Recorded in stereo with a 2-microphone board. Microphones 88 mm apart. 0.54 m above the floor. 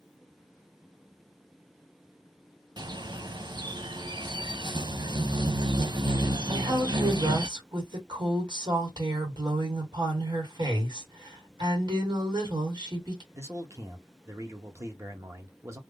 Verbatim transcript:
I held her thus with the cold salt air blowing upon her face, and in a little she became... This old camp, the reader will please bear in mind, was a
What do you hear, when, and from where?
2.8 s a bird: 55° right (ahead or behind), 0.5 m
6.5 s a woman speaking: 60° right (ahead or behind), 2 m
13.3 s a man speaking: 35° right (ahead or behind), 0.9 m